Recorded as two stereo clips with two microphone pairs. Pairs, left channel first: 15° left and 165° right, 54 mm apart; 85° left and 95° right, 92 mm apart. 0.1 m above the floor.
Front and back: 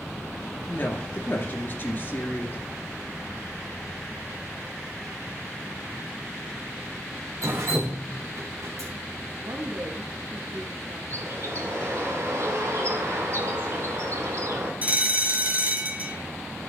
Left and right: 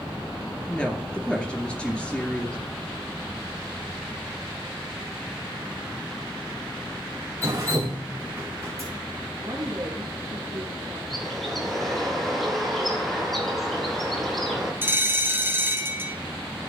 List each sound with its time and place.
0.7 s a woman speaking: 15° left, 2 m
7.4 s dripping: 150° right, 4 m
9.4 s a woman speaking: 145° right, 3 m
11.1 s a bird: 175° left, 3.5 m
14.8 s a bell: 140° right, 1.6 m